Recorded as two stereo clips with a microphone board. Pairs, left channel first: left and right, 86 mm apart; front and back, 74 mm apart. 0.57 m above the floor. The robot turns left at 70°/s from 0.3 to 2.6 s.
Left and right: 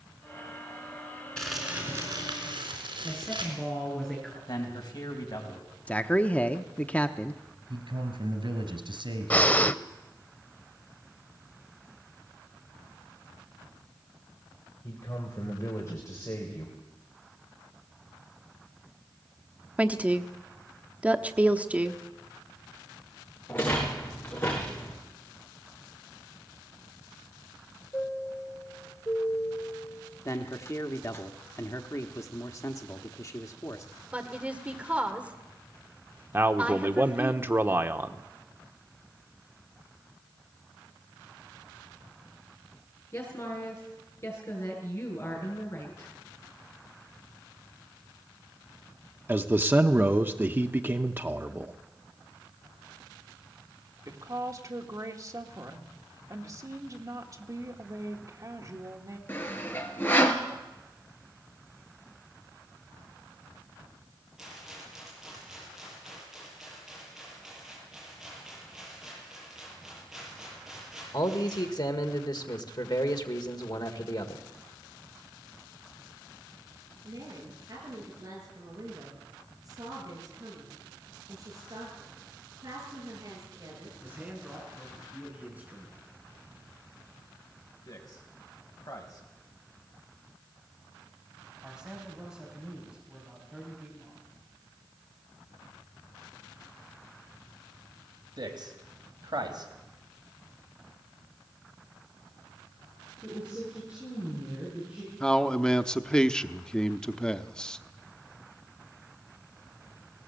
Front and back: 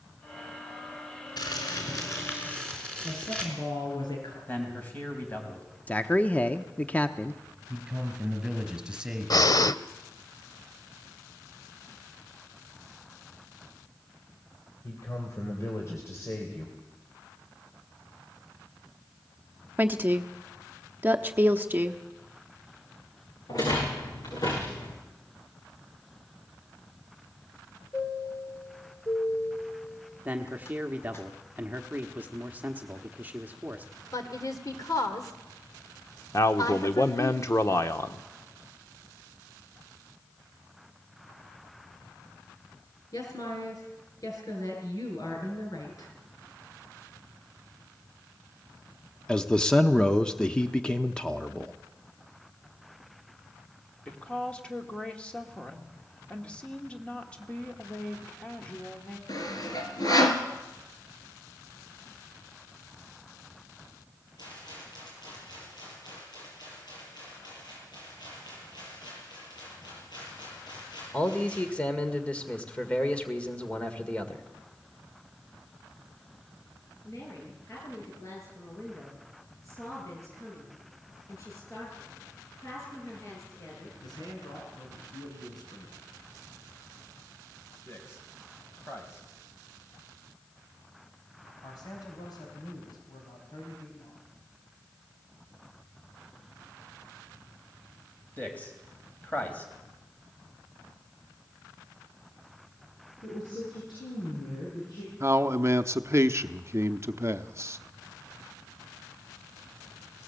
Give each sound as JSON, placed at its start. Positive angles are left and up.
{"t": 1.4, "sound": "crumpling", "azimuth_deg": 10, "distance_m": 4.0}
{"t": 3.0, "sound": "a man speaking", "azimuth_deg": 10, "distance_m": 7.5}
{"t": 4.5, "sound": "a man speaking", "azimuth_deg": 65, "distance_m": 4.0}
{"t": 5.9, "sound": "a man speaking", "azimuth_deg": 35, "distance_m": 0.7}
{"t": 7.7, "sound": "a man speaking", "azimuth_deg": -100, "distance_m": 3.0}
{"t": 9.3, "sound": "breathing", "azimuth_deg": 20, "distance_m": 0.6}
{"t": 14.8, "sound": "a man speaking", "azimuth_deg": 45, "distance_m": 3.0}
{"t": 19.8, "sound": "a woman speaking", "azimuth_deg": -145, "distance_m": 0.9}
{"t": 23.5, "sound": "a rattle", "azimuth_deg": 25, "distance_m": 7.5}
{"t": 27.9, "sound": "a chime", "azimuth_deg": 40, "distance_m": 2.0}
{"t": 30.2, "sound": "a man speaking", "azimuth_deg": 125, "distance_m": 1.0}
{"t": 34.1, "sound": "a woman speaking", "azimuth_deg": -20, "distance_m": 2.0}
{"t": 36.3, "sound": "a man speaking", "azimuth_deg": -35, "distance_m": 1.0}
{"t": 43.1, "sound": "a woman speaking", "azimuth_deg": 35, "distance_m": 7.5}
{"t": 49.3, "sound": "a man speaking", "azimuth_deg": -65, "distance_m": 0.8}
{"t": 54.0, "sound": "a woman speaking", "azimuth_deg": -70, "distance_m": 1.8}
{"t": 59.3, "sound": "sawing", "azimuth_deg": 25, "distance_m": 2.0}
{"t": 64.4, "sound": "a rattle", "azimuth_deg": -5, "distance_m": 8.5}
{"t": 71.1, "sound": "a man speaking", "azimuth_deg": 70, "distance_m": 1.9}
{"t": 77.0, "sound": "a woman speaking", "azimuth_deg": -45, "distance_m": 9.5}
{"t": 84.0, "sound": "a man speaking", "azimuth_deg": -15, "distance_m": 6.0}
{"t": 87.8, "sound": "a man speaking", "azimuth_deg": 50, "distance_m": 4.0}
{"t": 91.6, "sound": "a man speaking", "azimuth_deg": -10, "distance_m": 4.0}
{"t": 98.4, "sound": "a man speaking", "azimuth_deg": -65, "distance_m": 3.5}
{"t": 103.2, "sound": "a woman speaking", "azimuth_deg": -15, "distance_m": 8.5}
{"t": 105.2, "sound": "a man speaking", "azimuth_deg": 165, "distance_m": 0.8}